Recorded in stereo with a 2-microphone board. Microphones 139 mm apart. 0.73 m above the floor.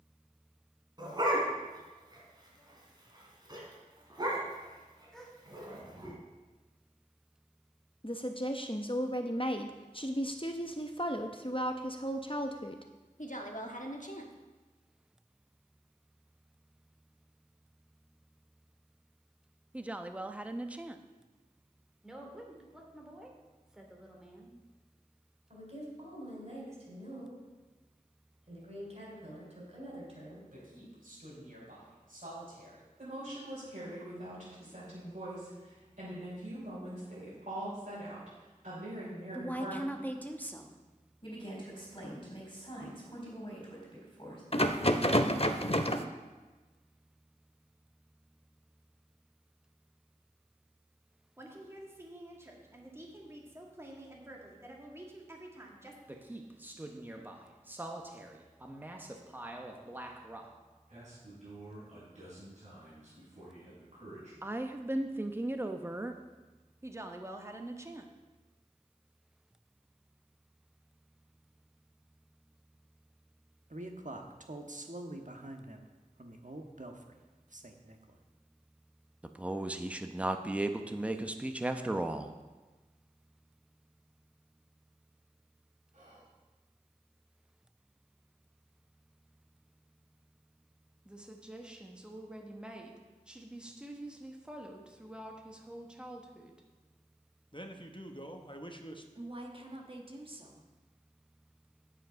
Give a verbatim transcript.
The suggestions already made should be studiously followed throughout his whole childhood. He jolly well hadn't a chance. He jolly well hadn't a chance. No, it wouldn't, look, my boy, said the little man. I would give all my legs to know. And the green caterpillar took another turn. The keep stood nearby, solitary. The motion was carried without a dissenting voice, and in a few moments they all set out, a very merry Why party. Cannot they do so? He began to explain, to make signs, pointing away toward the big forest. One can hear the singing in church, and the deacon reads so plainly and verbally that it will reach you every time, just... The keep stood nearby, solitary, a massive pile of black rock. Asked the door a dozen times before he had the courage. I have been thinking it over. He jolly well hadn't a chance. Three o'clock tolled slowly behind them from the old belfry of Saint Nicholas. Suppose he should not be able to make a speech after all. The suggestions already made should be studiously followed throughout his whole childhood. Then if you do go, I wish you a... Why cannot they do so?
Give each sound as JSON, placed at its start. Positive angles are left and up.
{"t": 1.0, "sound": "a dog barking", "side_deg": -30, "distance_m": 2.0}
{"t": 5.1, "sound": "a gasp", "side_deg": 5, "distance_m": 1.6}
{"t": 8.0, "sound": "a woman speaking", "side_deg": 40, "distance_m": 0.5}
{"t": 13.2, "sound": "a woman speaking", "side_deg": 65, "distance_m": 1.3}
{"t": 19.7, "sound": "a woman speaking", "side_deg": -10, "distance_m": 0.6}
{"t": 22.0, "sound": "a woman speaking", "side_deg": -5, "distance_m": 1.8}
{"t": 25.5, "sound": "a woman speaking", "side_deg": -55, "distance_m": 3.5}
{"t": 30.5, "sound": "a man speaking", "side_deg": -80, "distance_m": 4.0}
{"t": 33.0, "sound": "a woman speaking", "side_deg": -70, "distance_m": 4.0}
{"t": 39.3, "sound": "a woman speaking", "side_deg": 10, "distance_m": 0.9}
{"t": 41.2, "sound": "a woman speaking", "side_deg": 35, "distance_m": 3.5}
{"t": 44.5, "sound": "a rattle", "side_deg": 45, "distance_m": 0.6}
{"t": 51.4, "sound": "a woman speaking", "side_deg": -20, "distance_m": 1.8}
{"t": 56.1, "sound": "a man speaking", "side_deg": -15, "distance_m": 0.9}
{"t": 60.9, "sound": "a man speaking", "side_deg": -60, "distance_m": 5.0}
{"t": 64.4, "sound": "a woman speaking", "side_deg": -15, "distance_m": 0.5}
{"t": 66.8, "sound": "a woman speaking", "side_deg": -20, "distance_m": 0.9}
{"t": 73.7, "sound": "a man speaking", "side_deg": -65, "distance_m": 1.1}
{"t": 79.2, "sound": "a man speaking", "side_deg": -10, "distance_m": 0.5}
{"t": 85.9, "sound": "whispering", "side_deg": -65, "distance_m": 2.5}
{"t": 91.0, "sound": "a woman speaking", "side_deg": -5, "distance_m": 1.2}
{"t": 97.5, "sound": "a man speaking", "side_deg": 35, "distance_m": 0.8}
{"t": 99.2, "sound": "a woman speaking", "side_deg": -40, "distance_m": 1.3}